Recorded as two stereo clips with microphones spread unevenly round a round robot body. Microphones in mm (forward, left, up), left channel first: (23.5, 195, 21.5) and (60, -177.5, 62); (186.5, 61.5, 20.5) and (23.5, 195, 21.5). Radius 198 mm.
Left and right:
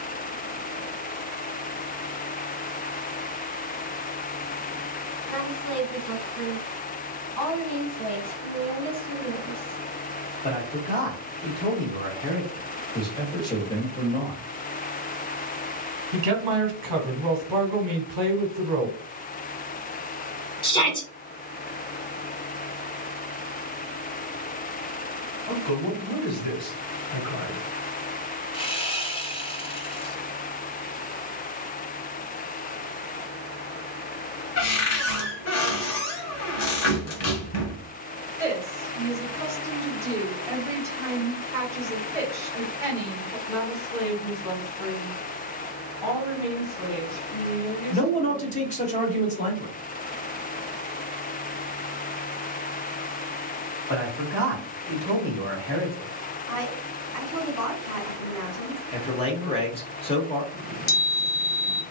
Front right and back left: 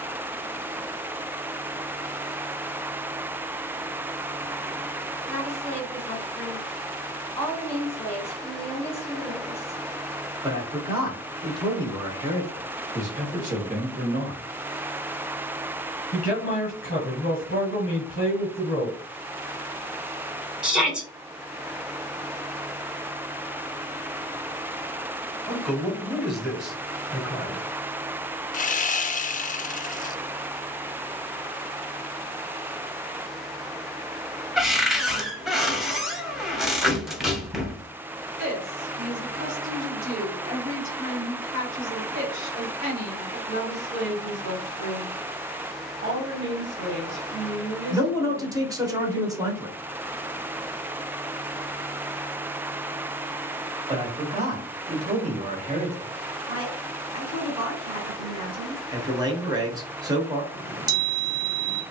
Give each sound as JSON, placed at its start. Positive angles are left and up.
{"t": 5.3, "sound": "a woman speaking", "azimuth_deg": 35, "distance_m": 1.3}
{"t": 10.4, "sound": "a man speaking", "azimuth_deg": 95, "distance_m": 1.0}
{"t": 12.9, "sound": "a man speaking", "azimuth_deg": 160, "distance_m": 1.2}
{"t": 16.1, "sound": "a man speaking", "azimuth_deg": -80, "distance_m": 1.2}
{"t": 20.6, "sound": "a shout", "azimuth_deg": 60, "distance_m": 1.3}
{"t": 25.5, "sound": "a man speaking", "azimuth_deg": 55, "distance_m": 1.6}
{"t": 28.5, "sound": "sawing", "azimuth_deg": 20, "distance_m": 0.5}
{"t": 34.6, "sound": "a cupboard door", "azimuth_deg": 50, "distance_m": 0.9}
{"t": 38.4, "sound": "a woman speaking", "azimuth_deg": -170, "distance_m": 1.5}
{"t": 43.5, "sound": "a woman speaking", "azimuth_deg": 115, "distance_m": 1.9}
{"t": 47.9, "sound": "a man speaking", "azimuth_deg": 90, "distance_m": 1.0}
{"t": 53.9, "sound": "a man speaking", "azimuth_deg": 115, "distance_m": 1.4}
{"t": 56.5, "sound": "a woman speaking", "azimuth_deg": 85, "distance_m": 1.9}
{"t": 58.9, "sound": "a man speaking", "azimuth_deg": 110, "distance_m": 0.8}
{"t": 60.5, "sound": "a chime", "azimuth_deg": 85, "distance_m": 1.5}